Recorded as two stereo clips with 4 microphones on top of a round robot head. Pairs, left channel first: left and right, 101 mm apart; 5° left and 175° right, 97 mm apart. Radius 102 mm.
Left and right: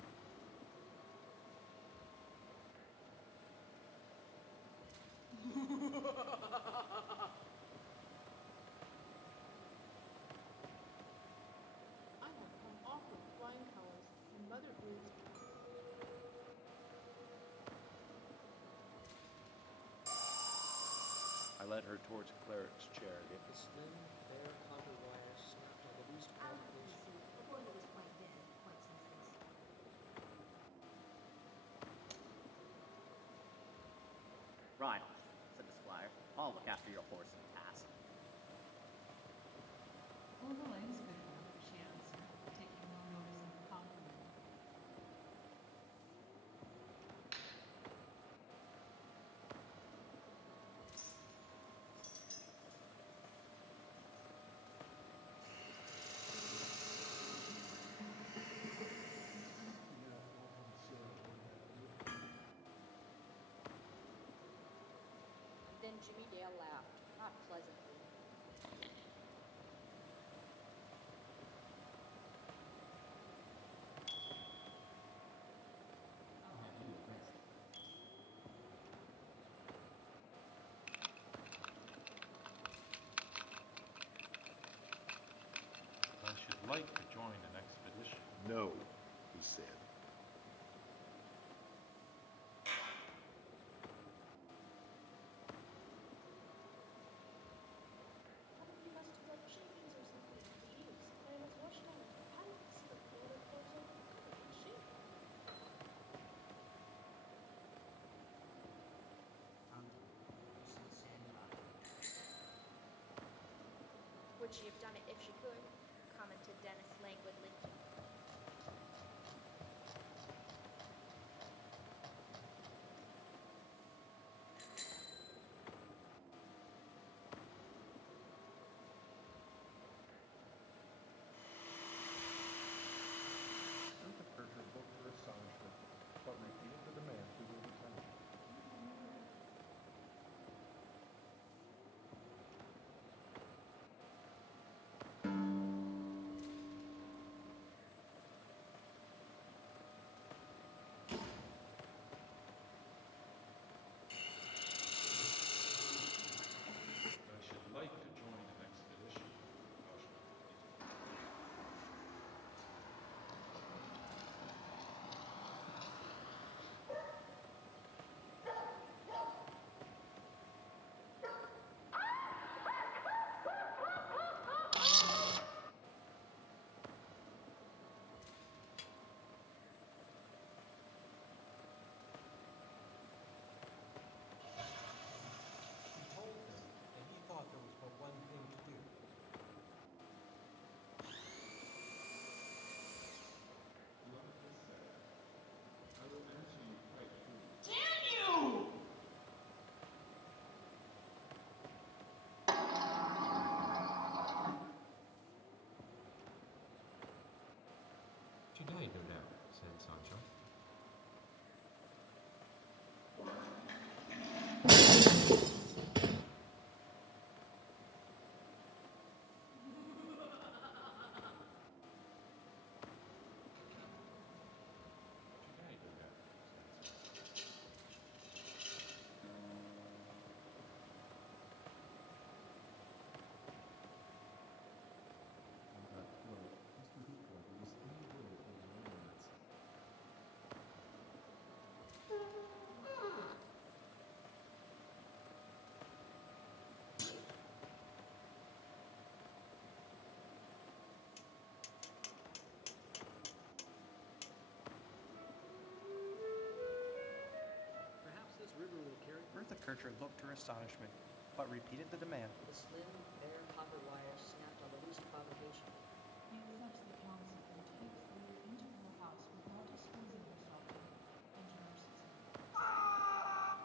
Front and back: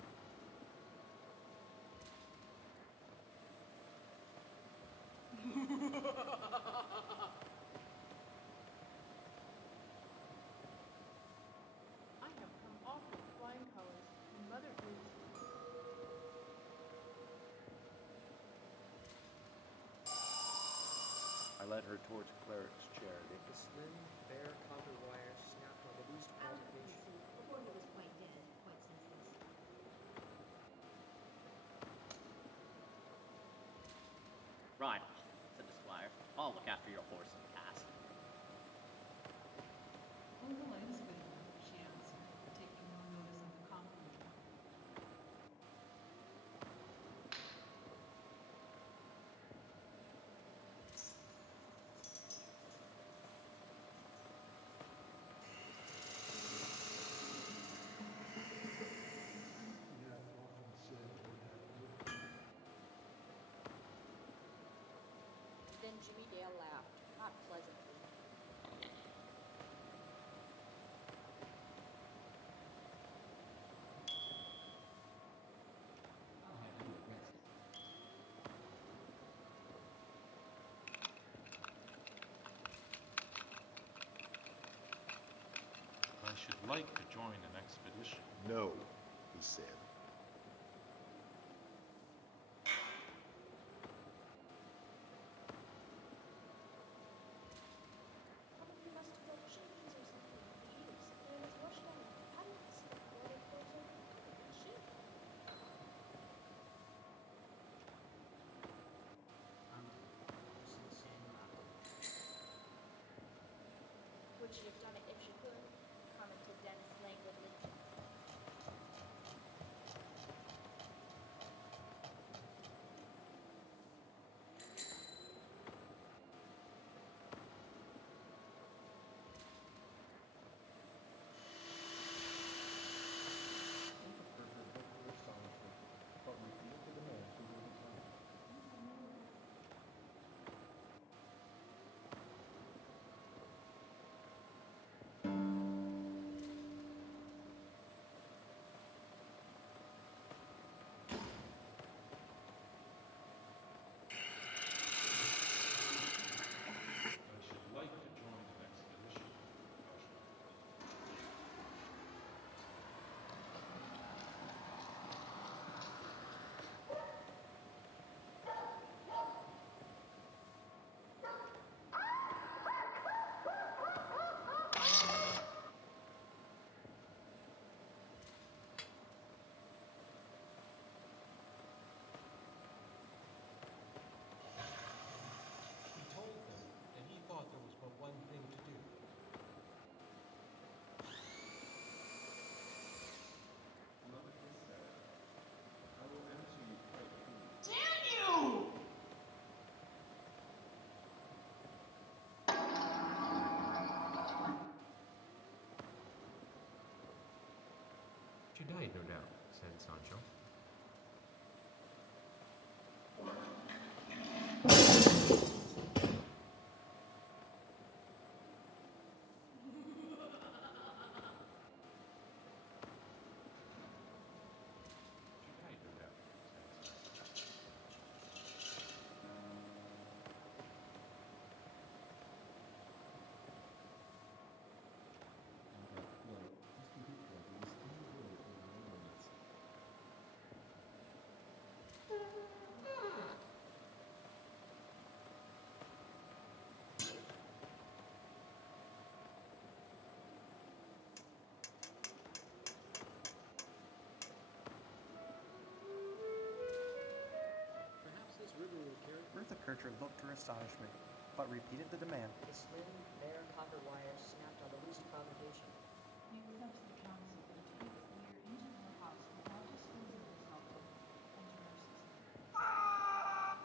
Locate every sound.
5.3 s laughter: 75° left, 1.7 m; by 7.4 s 30° left, 2 m
12.2 s a woman speaking: 60° right, 2.5 m
15.3 s a clink: 115° right, 3.5 m
20.1 s an alarm: 35° right, 3.5 m
21.6 s a man speaking: 20° left, 0.7 m
23.5 s a man speaking: 65° left, 2 m
26.4 s a woman speaking: 145° right, 2 m
32.1 s keys jangling: 105° right, 1.3 m
34.8 s a man speaking: 100° right, 0.9 m
40.4 s a woman speaking: 10° left, 5 m
47.3 s a clap: 90° right, 3.5 m
51.0 s a clink: 15° left, 2.0 m
55.4 s a hiss: 40° right, 8.5 m
59.9 s a man speaking: 80° right, 8.5 m
62.1 s hammering: 20° left, 3.5 m
65.7 s a woman speaking: 130° right, 1.4 m
68.6 s breathing: 15° left, 4.5 m
74.1 s a bicycle bell: 10° left, 3.5 m
76.4 s a man speaking: 135° right, 4 m
77.7 s a bicycle bell: 105° right, 8 m
80.9 s keys jangling: 35° right, 0.6 m
86.2 s a man speaking: 115° left, 1.4 m
88.3 s a man speaking: 140° right, 1.0 m
92.7 s a clap: 120° right, 6 m
98.6 s a woman speaking: 125° right, 2.0 m
105.5 s a piano: 130° right, 2 m
109.7 s a man speaking: 25° left, 5 m
111.8 s a bicycle bell: 20° left, 10 m
114.4 s a woman speaking: 5° right, 2.5 m
117.6 s chopping: 140° right, 1.3 m
124.6 s a bicycle bell: 5° right, 9.5 m
131.3 s a hair dryer: 20° left, 2.5 m
134.0 s a man speaking: 10° right, 2.5 m
138.5 s a woman speaking: 25° right, 9 m
145.2 s a guitar: 5° right, 7.5 m
151.1 s a door slam: 70° right, 9 m
154.1 s a hiss: 80° left, 1.0 m
157.3 s a man speaking: straight ahead, 9 m
160.8 s running footsteps: 15° left, 1.9 m; by 166.8 s 50° left, 4.5 m
166.9 s a dog barking: straight ahead, 6 m
171.9 s laughter: 30° left, 0.8 m
174.7 s a camera shutter: 60° right, 0.9 m
178.7 s dripping: 90° left, 0.6 m
184.4 s a toilet flushing: 105° right, 2.5 m
185.9 s a man speaking: 30° left, 2.5 m
191.0 s a blender: 75° right, 9.5 m
194.0 s a man speaking: 60° right, 6 m
197.6 s a shout: 55° left, 5 m
202.5 s a sliding door: 40° right, 2 m
208.6 s a man speaking: 55° left, 2.5 m
213.2 s a toilet flushing: 30° left, 8.5 m
214.6 s breaking glass: 50° right, 0.8 m
219.5 s laughter: 25° right, 8 m
223.6 s an explosion: 55° right, 3.5 m
225.4 s a man speaking: 75° right, 3.5 m
226.8 s a rattle: 10° right, 4.5 m
229.2 s a guitar: straight ahead, 8 m
235.6 s a man speaking: 140° right, 3 m
242.1 s a squeak: 45° left, 1.6 m
247.0 s a clunk: 50° left, 1.5 m
251.2 s tapping: 70° left, 0.9 m
255.1 s a flute: 120° right, 3.5 m
258.0 s a man speaking: 160° right, 1.5 m
259.3 s a man speaking: 170° left, 1.1 m
262.5 s a man speaking: 115° right, 2.5 m
266.3 s a woman speaking: 65° right, 4.5 m
272.5 s a scream: 45° left, 2.5 m